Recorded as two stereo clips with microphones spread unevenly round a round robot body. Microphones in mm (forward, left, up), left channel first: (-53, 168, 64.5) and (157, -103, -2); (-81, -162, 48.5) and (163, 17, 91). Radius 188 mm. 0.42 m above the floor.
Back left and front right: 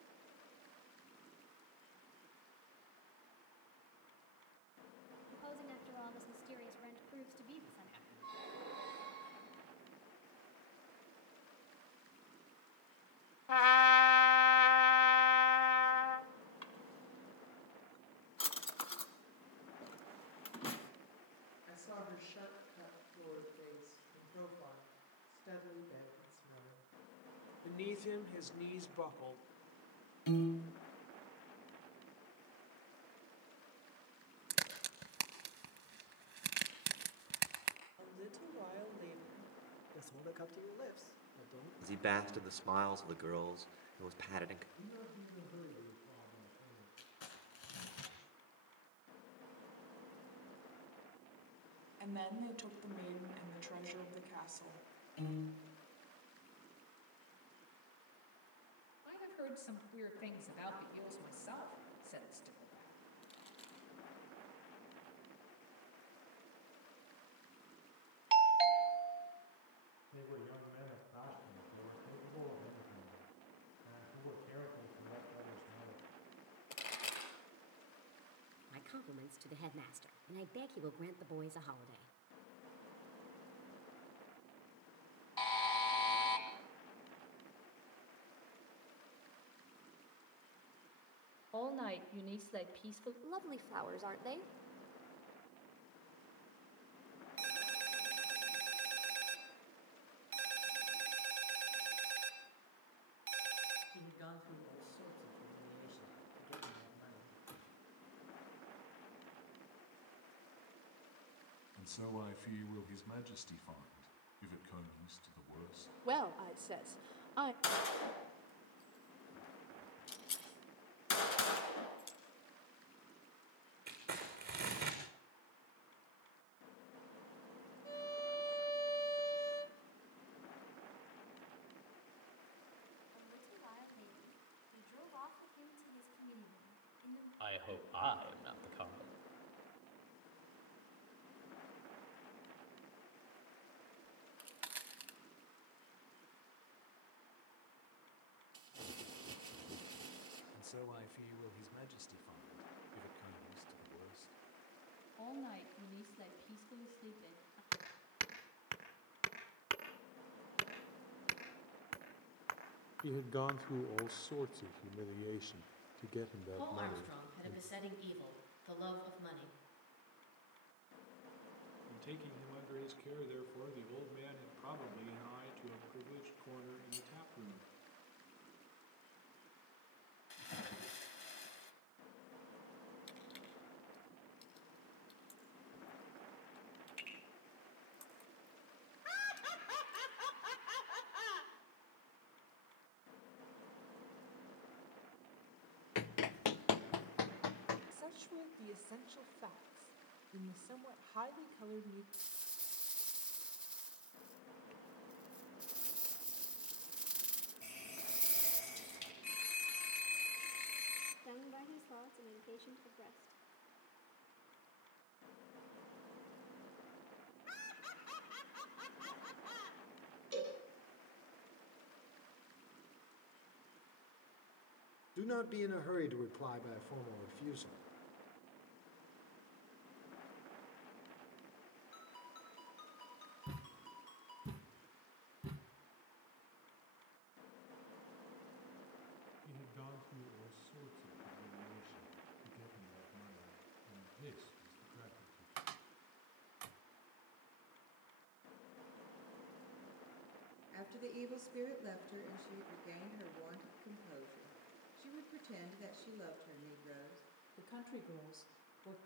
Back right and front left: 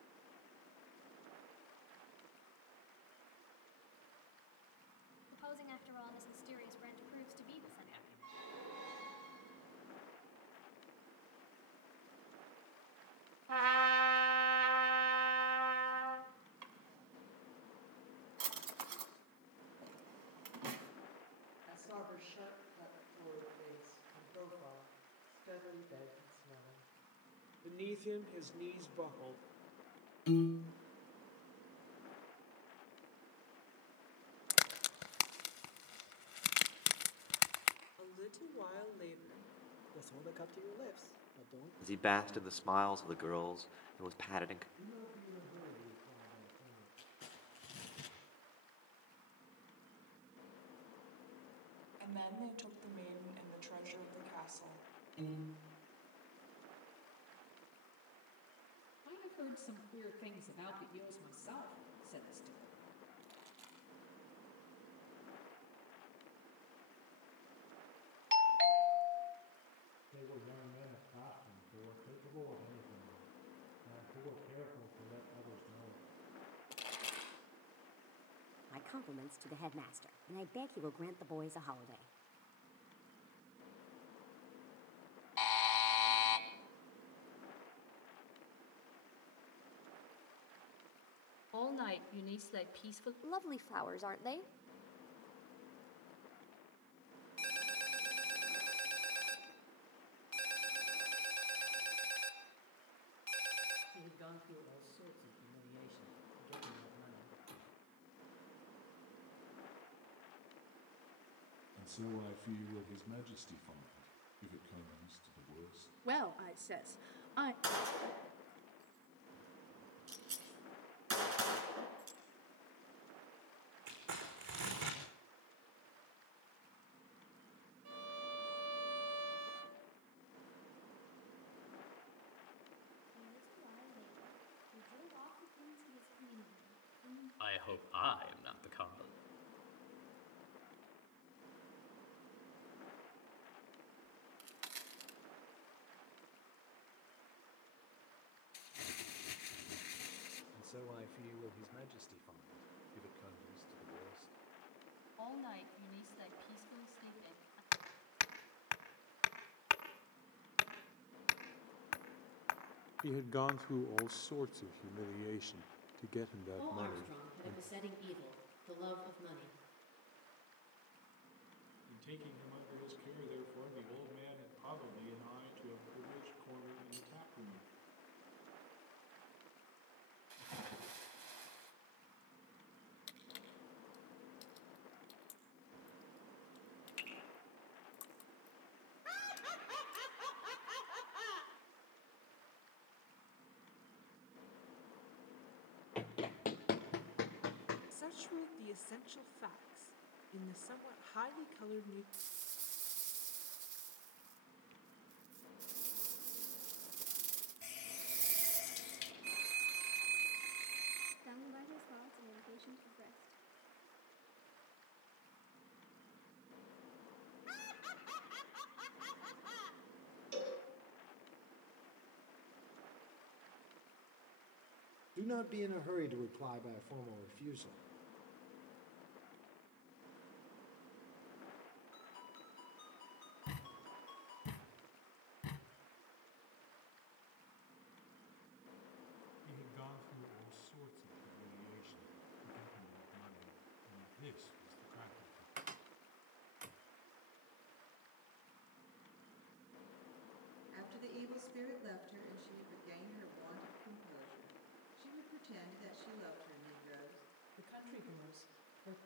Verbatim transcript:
Posing after all, this mysterious wrench proves to be the Fanatic. I saw her sharp-cut forward face and profile, steadily bent and smiling. Beneath him, his knees buckled. A little while later, just hold a cup to your lips, but don't. As he basked in the smiles of the girls, it was patted and. And then they took the maiden and the treasure of the castle. I have heard some queer things about the Yules myself, said the student. They were young men of passion. They were capable of anything, and who were careful to let others know. My compliments to the headmaster, and I beg he will grant the boys a holiday. All night, Eunice lay peaceful. Lovely flowers, aren't they? He had gone through all sorts of humiliation to get enough money. And so I fear will His Majesty find, if it comes to the worst. Well, I says, I... I hope I am not the cause. And so I fear will His Majesty find, if it comes to the worst. All night Eunice lay peacefully sleeping. He had gone through all sorts of humiliation to get him that Paul money. Armstrong had a besetting evil, the love of money. In taking him under his care, therefore, the old man had probably an eye to a privileged corner in the tap room. Such were the essential facts in the somewhat highly colored new... Bound by his thoughts and impatient of rest. Do not be in a hurry to reply by a formal refusal. He had gone through all sorts of humiliation to get him that money, and this was the practical. After the evil spirit left her and she regained her wonted composure, she would pretend that she loved her Negroes, the country girls,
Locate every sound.
5.3 s a woman speaking: 150° right, 2.5 m
8.2 s a squeak: 10° left, 6 m
13.5 s a trumpet: 85° left, 1.0 m
16.6 s a drawer: 50° left, 1.7 m
21.7 s a woman speaking: 70° left, 10 m
27.6 s a woman speaking: 105° left, 1.6 m
30.3 s a piano: 170° left, 3.5 m
34.5 s a crack: 115° right, 0.9 m
38.0 s a woman speaking: 110° right, 1.9 m
39.9 s a man speaking: 170° left, 1.6 m
41.8 s a man speaking: 70° right, 0.9 m
44.8 s a man speaking: 85° left, 8.5 m
47.0 s crumpling: 145° left, 4 m
52.0 s a woman speaking: 10° left, 4 m
55.2 s a piano: 120° left, 8 m
59.0 s a woman speaking: 140° left, 8 m
63.2 s a pop: 55° left, 5.5 m
68.3 s a doorbell: 5° right, 2 m
70.1 s a man speaking: 105° left, 5.5 m
76.7 s a pop: 135° left, 9.5 m
78.7 s a woman speaking: 55° right, 0.9 m
85.4 s a buzzer: 150° right, 2.5 m
91.5 s a woman speaking: 140° right, 1.9 m
93.2 s a woman speaking: 95° right, 0.9 m
97.4 s a ringtone: straight ahead, 2.5 m
103.9 s a man speaking: 80° left, 7 m
106.5 s a cupboard door: 45° left, 5.5 m
111.8 s a man speaking: 105° left, 3.5 m
116.0 s a woman speaking: 5° right, 0.8 m
117.6 s a gunshot: 90° left, 4 m
123.9 s crumpling: 10° left, 5.5 m
127.8 s a violin: 40° left, 1.0 m
133.1 s a woman speaking: 105° left, 3.5 m
137.4 s a man speaking: 125° right, 1.8 m
144.0 s a crack: 30° left, 2.5 m
148.5 s crumpling: 135° right, 1.9 m
150.5 s a man speaking: 130° left, 1.6 m
155.2 s a woman speaking: 160° right, 3.5 m
157.7 s hammering: 125° right, 1.9 m
163.0 s a man speaking: 145° right, 0.8 m
166.6 s a woman speaking: 115° left, 8.5 m
171.9 s a man speaking: 35° left, 5 m
176.9 s cutlery clinking: 95° left, 1.6 m
180.3 s a splash: 65° left, 2.5 m
183.1 s crushing: 155° right, 3 m
189.1 s laughter: 130° left, 1.9 m
195.9 s running footsteps: 120° left, 0.5 m; by 197.8 s 160° left, 1.6 m
197.9 s a woman speaking: 120° right, 1.3 m
202.1 s a rattle: 25° left, 1.0 m
207.6 s a running tap: 160° right, 4 m
209.2 s a phone ringing: 55° left, 1.2 m
211.2 s a woman speaking: 55° left, 1.5 m
217.5 s laughter: straight behind, 2.5 m
220.3 s a cowbell: 5° left, 6.5 m
225.2 s a man speaking: 90° left, 1.5 m
231.9 s a ringtone: 130° left, 7 m
233.5 s a thud: 135° right, 1.0 m
239.4 s a man speaking: 140° right, 3.5 m
245.6 s a cupboard door: 35° right, 0.8 m
250.7 s a woman speaking: 30° left, 8 m
257.6 s a woman speaking: 50° left, 7.5 m